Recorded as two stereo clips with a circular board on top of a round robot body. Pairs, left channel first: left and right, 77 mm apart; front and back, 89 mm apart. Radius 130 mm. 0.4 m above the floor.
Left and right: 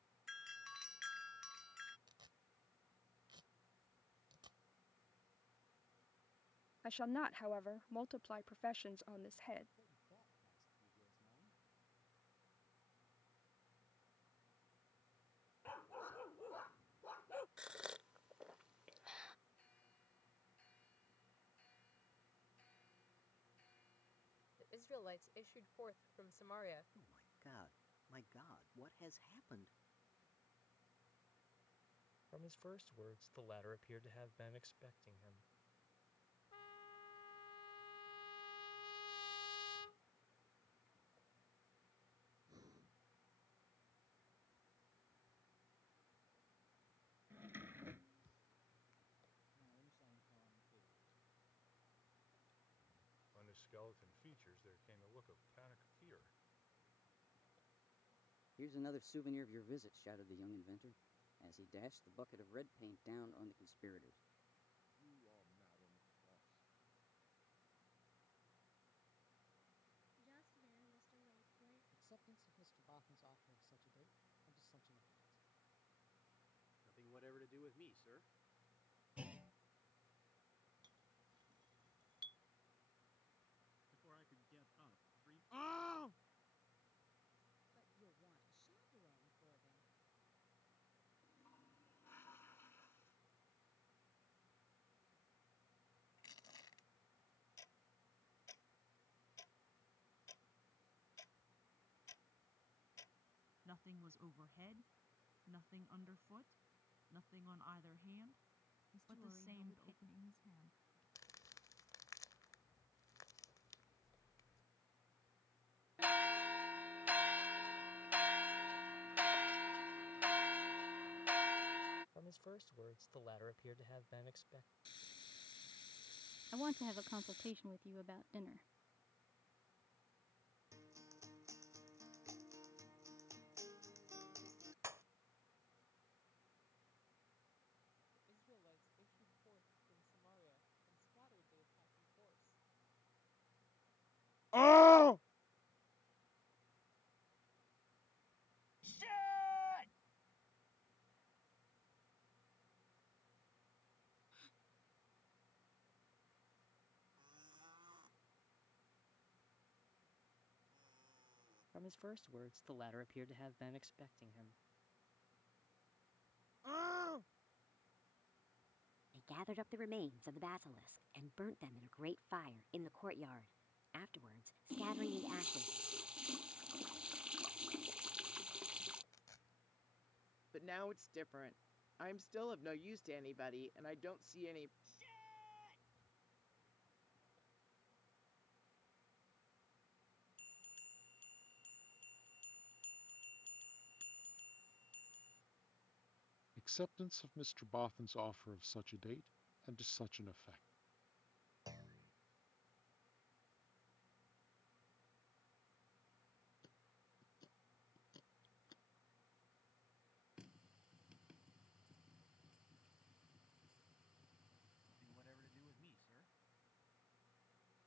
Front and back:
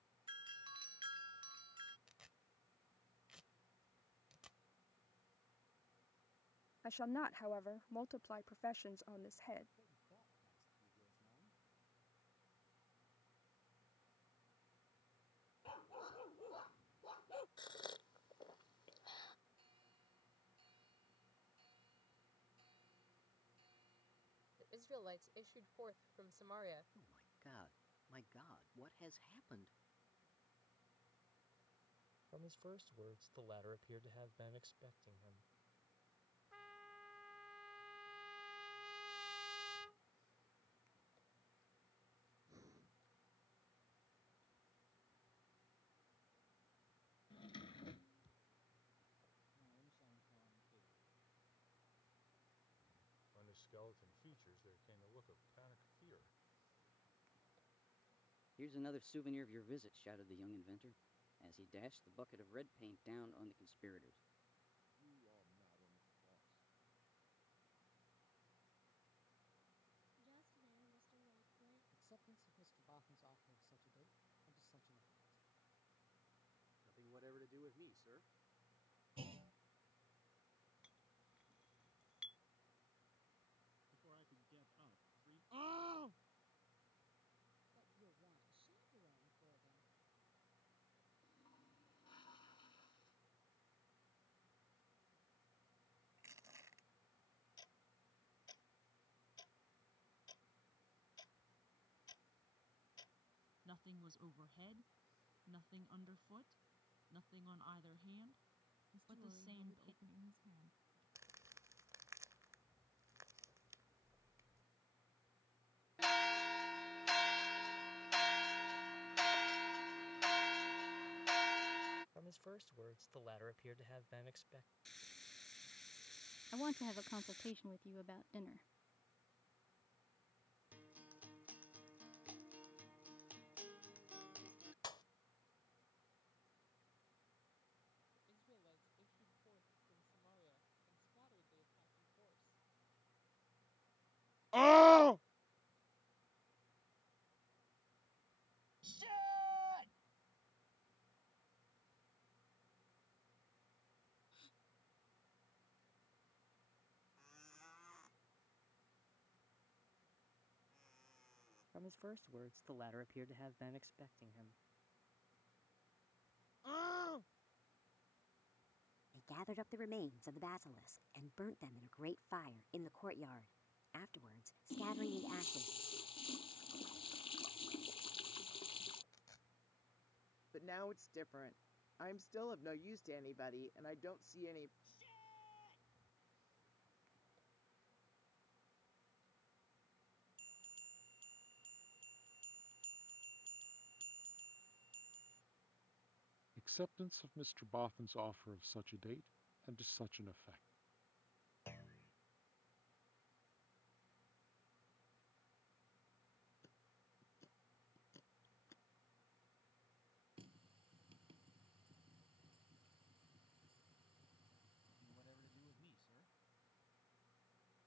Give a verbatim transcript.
I shall not, however, multiply professions on this head. The Israelites issued forth from Samaria. Oh my God, my God, what has happened? From his first words, the latter appeared to have been expecting him. On his skeleton features, there came a look of panic fear. Here's another souvenir of your visit, shouted the young inventor, as he dashed the bucket of red paint down on the conspirators. You are not in the cross. Just there, Mister Wakefield. Acceptance of Mister Botham's offer of such a date and to such an effect. Nothing whatever to do with me, sir. Before I could get up, three... Oh! But you'll want a chaperone for them. Nothing was overhead, nothing underfoot, nothing on either hand, Mister but the same open in his hand. From his first words, the latter appeared to have been expected. I want to have a consultation with you about dinner. The Israelites issued forth from Samaria and scattered the attacking force. Oh! Shit! From his first words, the latter appeared to have been expecting him. Oh! They gathered up the remains of the basilisk and burnt them in a great fire in the courtyard, afterwards scattering the ashes. But now it's different. I'm still of no use to anybody, and I don't see any... Acceptance of Mister Botham's offer of such a date and to such an effect. Nothing whatever to do with me, sir.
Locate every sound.
0.3 s a doorbell: 175° right
2.1 s tearing paper: 95° right
6.8 s a woman speaking: 25° left
9.8 s a man speaking: 60° left
15.7 s a dog barking: 25° left
17.6 s a gasp: 15° right
19.6 s a bell: 165° left
24.6 s a woman speaking: 140° left
26.9 s a man speaking: 60° left
32.3 s a man speaking: 170° left
36.5 s a trumpet: 95° left
42.5 s breathing: 130° right
47.3 s a drawer: 30° right
49.5 s a man speaking: 45° left
53.3 s a man speaking: 20° left
58.6 s a man speaking: 75° left
65.0 s a man speaking: 175° left
70.2 s a woman speaking: 170° right
71.9 s a man speaking: 55° left
76.8 s a man speaking: 155° left
79.2 s a clunk: 165° right
80.8 s a clink: 100° right
83.9 s a man speaking: straight behind
85.5 s a scream: 170° left
87.8 s a woman speaking: 175° left
91.2 s a toilet flushing: 30° left
96.2 s crushing: 125° left
97.6 s ticking: 45° left
103.7 s a woman speaking: 150° right
108.9 s a woman speaking: 170° left
111.2 s crumpling: 125° left
116.0 s a bell: 85° right
122.2 s a man speaking: 95° left
124.8 s frying: 85° left
126.5 s a woman speaking: 55° right
130.7 s a guitar: 115° right
134.8 s a pop: 35° right
138.1 s a woman speaking: 30° left
144.5 s a scream: 95° left
148.8 s a shout: 155° left
154.3 s a gasp: 20° left
157.2 s a squeak: 85° right
161.7 s a man speaking: 160° right
166.6 s a scream: 45° right
169.1 s a woman speaking: 35° right
174.7 s a running tap: 15° right
179.1 s tearing paper: 50° left
180.5 s a woman speaking: 15° right
184.8 s a shout: 15° right
190.4 s a bell: 165° left
196.6 s a man speaking: 145° left
201.7 s a clunk: 60° right
206.6 s ticking: 60° left
210.4 s a running tap: 170° right
214.9 s a man speaking: 20° left